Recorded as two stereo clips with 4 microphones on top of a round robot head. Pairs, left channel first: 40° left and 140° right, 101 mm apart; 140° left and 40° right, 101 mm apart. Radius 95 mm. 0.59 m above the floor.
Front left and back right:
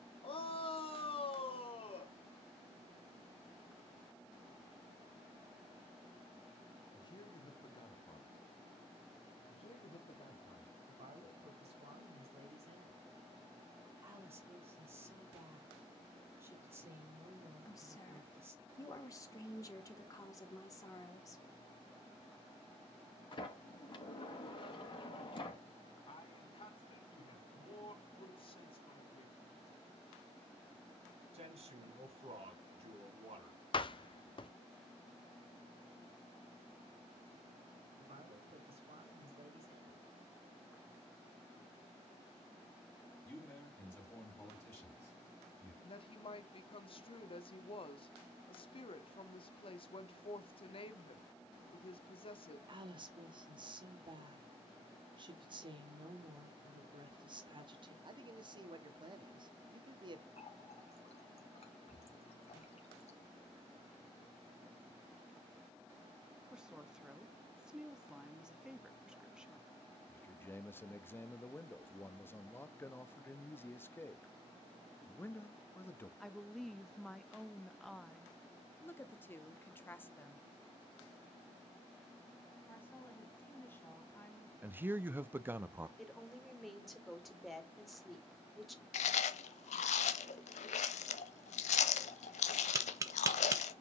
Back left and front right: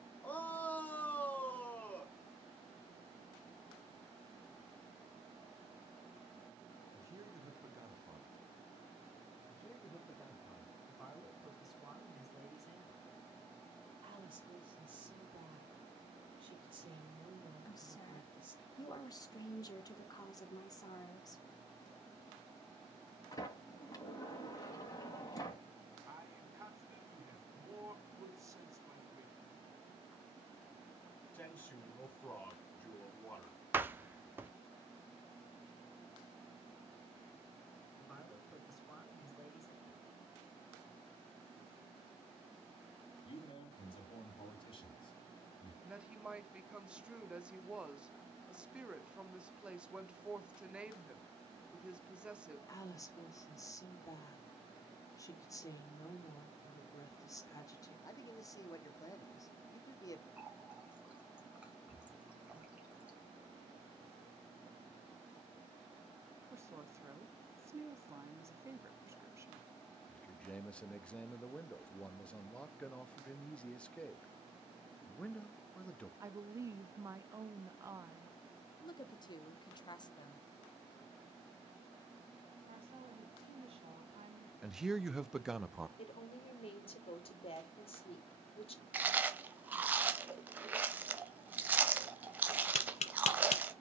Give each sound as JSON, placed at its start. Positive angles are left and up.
{"t": 0.2, "sound": "a shout", "azimuth_deg": 65, "distance_m": 2.0}
{"t": 6.9, "sound": "a man speaking", "azimuth_deg": 10, "distance_m": 1.6}
{"t": 9.5, "sound": "a man speaking", "azimuth_deg": 60, "distance_m": 2.0}
{"t": 10.9, "sound": "a man speaking", "azimuth_deg": -125, "distance_m": 3.5}
{"t": 14.0, "sound": "a woman speaking", "azimuth_deg": -75, "distance_m": 5.5}
{"t": 17.6, "sound": "a woman speaking", "azimuth_deg": 95, "distance_m": 2.5}
{"t": 23.3, "sound": "a sliding door", "azimuth_deg": 85, "distance_m": 2.0}
{"t": 26.1, "sound": "a man speaking", "azimuth_deg": 15, "distance_m": 3.0}
{"t": 31.3, "sound": "a man speaking", "azimuth_deg": -145, "distance_m": 2.5}
{"t": 33.7, "sound": "a door slam", "azimuth_deg": 25, "distance_m": 1.0}
{"t": 38.0, "sound": "a man speaking", "azimuth_deg": -130, "distance_m": 4.0}
{"t": 43.2, "sound": "a man speaking", "azimuth_deg": 120, "distance_m": 3.0}
{"t": 45.8, "sound": "a woman speaking", "azimuth_deg": 40, "distance_m": 1.3}
{"t": 52.7, "sound": "a woman speaking", "azimuth_deg": -170, "distance_m": 1.9}
{"t": 58.0, "sound": "a man speaking", "azimuth_deg": -170, "distance_m": 1.0}
{"t": 60.4, "sound": "a running tap", "azimuth_deg": 40, "distance_m": 1.9}
{"t": 66.5, "sound": "a woman speaking", "azimuth_deg": -65, "distance_m": 1.1}
{"t": 70.1, "sound": "a man speaking", "azimuth_deg": 75, "distance_m": 0.8}
{"t": 76.2, "sound": "a woman speaking", "azimuth_deg": -45, "distance_m": 0.6}
{"t": 78.8, "sound": "a woman speaking", "azimuth_deg": 105, "distance_m": 1.0}
{"t": 82.7, "sound": "a woman speaking", "azimuth_deg": -30, "distance_m": 2.5}
{"t": 84.6, "sound": "a man speaking", "azimuth_deg": -115, "distance_m": 0.6}
{"t": 86.0, "sound": "a woman speaking", "azimuth_deg": 130, "distance_m": 2.0}
{"t": 88.9, "sound": "chewing", "azimuth_deg": 35, "distance_m": 0.8}
{"t": 92.8, "sound": "tapping", "azimuth_deg": 155, "distance_m": 0.8}